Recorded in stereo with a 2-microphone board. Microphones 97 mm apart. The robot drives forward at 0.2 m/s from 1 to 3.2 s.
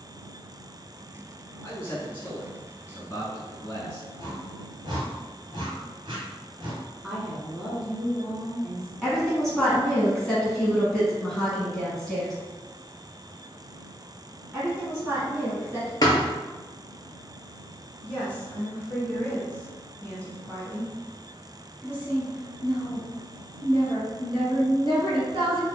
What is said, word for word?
I was at the tiller, about to blast. I had loved you long, and everything was bought new except a few little bits of mahogany downstairs. Everything was bought new except... Yes, I'm afraid there is, he answered quietly. Lucy, no. Never, never, never in a thousand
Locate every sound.
1.6 s a man speaking: 20° left (ahead or behind), 1.1 m
4.2 s a whoosh: 50° right (ahead or behind), 1.6 m
7.0 s a woman speaking: 5° right (ahead or behind), 1.2 m
9.0 s a woman speaking: 5° left (ahead or behind), 1.0 m
14.5 s a woman speaking: 15° right (ahead or behind), 1.5 m
16.0 s a thud: 45° left (ahead or behind), 0.6 m
18.0 s a woman speaking: 15° left (ahead or behind), 1.1 m
21.8 s a woman speaking: 45° right (ahead or behind), 2.0 m